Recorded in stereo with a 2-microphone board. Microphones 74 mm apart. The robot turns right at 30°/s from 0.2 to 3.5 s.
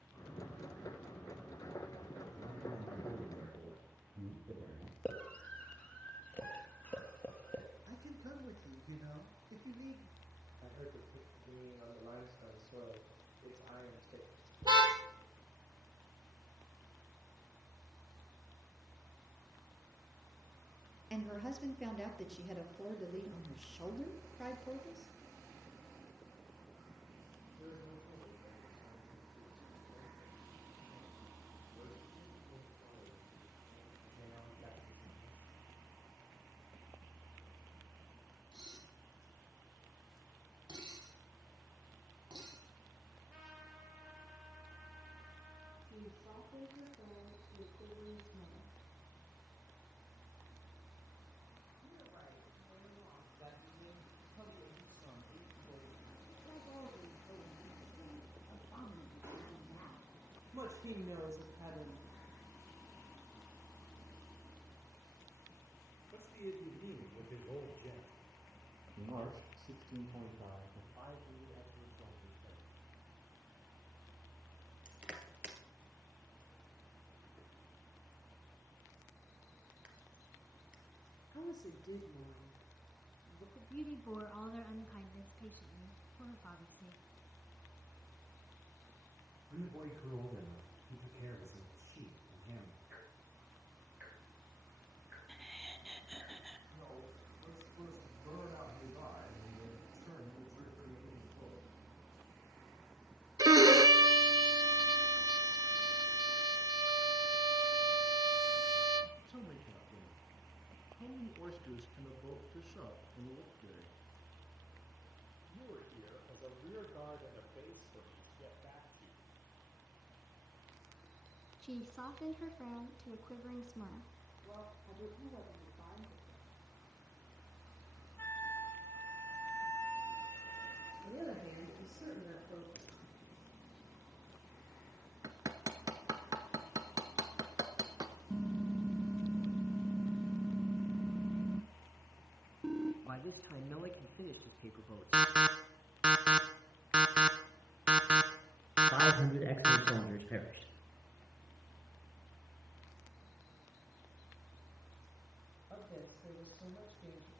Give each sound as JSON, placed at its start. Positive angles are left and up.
{"t": 2.3, "sound": "a man speaking", "azimuth_deg": -85, "distance_m": 6.0}
{"t": 5.0, "sound": "a scream", "side_deg": 20, "distance_m": 3.0}
{"t": 7.9, "sound": "a man speaking", "side_deg": -50, "distance_m": 3.0}
{"t": 10.6, "sound": "a man speaking", "side_deg": -65, "distance_m": 6.0}
{"t": 14.6, "sound": "a car horn", "side_deg": -70, "distance_m": 2.0}
{"t": 21.1, "sound": "a woman speaking", "side_deg": -5, "distance_m": 3.0}
{"t": 27.6, "sound": "a man speaking", "side_deg": -70, "distance_m": 4.5}
{"t": 34.0, "sound": "a man speaking", "side_deg": -20, "distance_m": 9.0}
{"t": 38.5, "sound": "dishes clattering", "side_deg": -70, "distance_m": 3.5}
{"t": 43.3, "sound": "a trumpet", "side_deg": -15, "distance_m": 3.5}
{"t": 45.8, "sound": "a woman speaking", "side_deg": -55, "distance_m": 6.0}
{"t": 51.8, "sound": "a woman speaking", "side_deg": -35, "distance_m": 9.0}
{"t": 53.4, "sound": "a man speaking", "side_deg": -25, "distance_m": 5.0}
{"t": 56.3, "sound": "a woman speaking", "side_deg": 40, "distance_m": 2.5}
{"t": 59.2, "sound": "a gunshot", "side_deg": -25, "distance_m": 9.0}
{"t": 60.5, "sound": "a woman speaking", "side_deg": -40, "distance_m": 3.0}
{"t": 66.1, "sound": "a man speaking", "side_deg": 25, "distance_m": 3.5}
{"t": 69.0, "sound": "a man speaking", "side_deg": -55, "distance_m": 4.0}
{"t": 71.0, "sound": "a man speaking", "side_deg": -40, "distance_m": 4.5}
{"t": 74.8, "sound": "crushing", "side_deg": -15, "distance_m": 2.5}
{"t": 81.3, "sound": "a woman speaking", "side_deg": 50, "distance_m": 2.0}
{"t": 83.5, "sound": "a woman speaking", "side_deg": 20, "distance_m": 1.0}
{"t": 89.5, "sound": "a man speaking", "side_deg": -40, "distance_m": 9.0}
{"t": 92.9, "sound": "ticking", "side_deg": -15, "distance_m": 5.5}
{"t": 95.3, "sound": "laughter", "side_deg": 0, "distance_m": 1.1}
{"t": 96.7, "sound": "a man speaking", "side_deg": -45, "distance_m": 10.0}
{"t": 103.4, "sound": "a violin", "side_deg": -60, "distance_m": 0.7}
{"t": 109.2, "sound": "a man speaking", "side_deg": 0, "distance_m": 2.0}
{"t": 115.5, "sound": "a man speaking", "side_deg": -25, "distance_m": 3.5}
{"t": 121.6, "sound": "a woman speaking", "side_deg": 10, "distance_m": 1.2}
{"t": 124.4, "sound": "a woman speaking", "side_deg": -20, "distance_m": 5.5}
{"t": 128.2, "sound": "a flute", "side_deg": 35, "distance_m": 0.9}
{"t": 131.0, "sound": "a woman speaking", "side_deg": -45, "distance_m": 3.0}
{"t": 132.8, "sound": "a finger snap", "side_deg": 20, "distance_m": 2.0}
{"t": 135.2, "sound": "hammering", "side_deg": -50, "distance_m": 0.9}
{"t": 138.3, "sound": "typing on a keyboard", "side_deg": -5, "distance_m": 0.7}
{"t": 143.0, "sound": "a man speaking", "side_deg": 25, "distance_m": 1.1}
{"t": 145.1, "sound": "an alarm", "side_deg": -15, "distance_m": 0.9}
{"t": 148.9, "sound": "a man speaking", "side_deg": 20, "distance_m": 2.0}
{"t": 155.7, "sound": "a woman speaking", "side_deg": 15, "distance_m": 6.0}